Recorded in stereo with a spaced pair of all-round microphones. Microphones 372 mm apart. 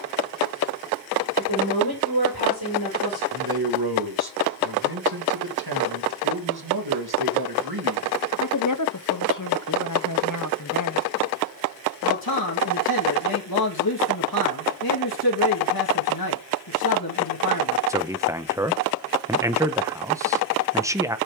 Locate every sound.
1.4 s a woman speaking: 90° right, 6.5 m
3.3 s a man speaking: 80° right, 2 m
8.4 s a woman speaking: 55° left (ahead or behind), 0.9 m
12.0 s a man speaking: 70° left (ahead or behind), 1.9 m
17.9 s a man speaking: 10° right (ahead or behind), 0.9 m